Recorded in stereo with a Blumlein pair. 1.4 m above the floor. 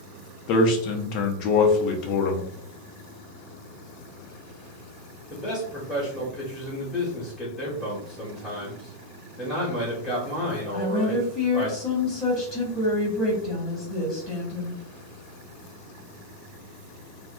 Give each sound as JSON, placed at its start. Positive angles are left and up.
{"t": 0.5, "sound": "a man speaking", "azimuth_deg": 40, "distance_m": 0.6}
{"t": 5.3, "sound": "a man speaking", "azimuth_deg": 15, "distance_m": 1.1}
{"t": 10.7, "sound": "a woman speaking", "azimuth_deg": 25, "distance_m": 1.3}